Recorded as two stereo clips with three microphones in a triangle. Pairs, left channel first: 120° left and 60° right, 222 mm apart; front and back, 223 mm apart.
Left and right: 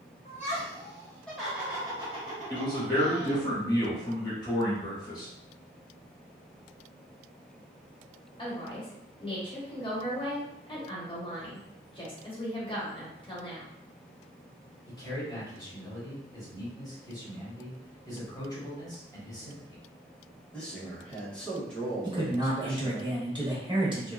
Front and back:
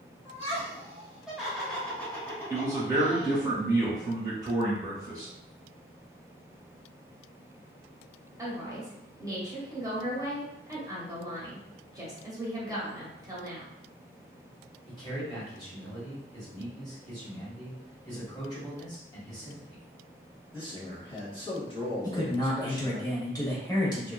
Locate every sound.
0.2 s laughter: 110° left, 1.2 m; by 3.5 s 70° right, 1.6 m
2.5 s a man speaking: 140° left, 1.1 m
8.4 s a woman speaking: 135° left, 1.0 m
14.9 s a man speaking: 60° left, 1.4 m
20.5 s a man speaking: 40° left, 1.1 m
22.0 s a man speaking: 40° right, 0.9 m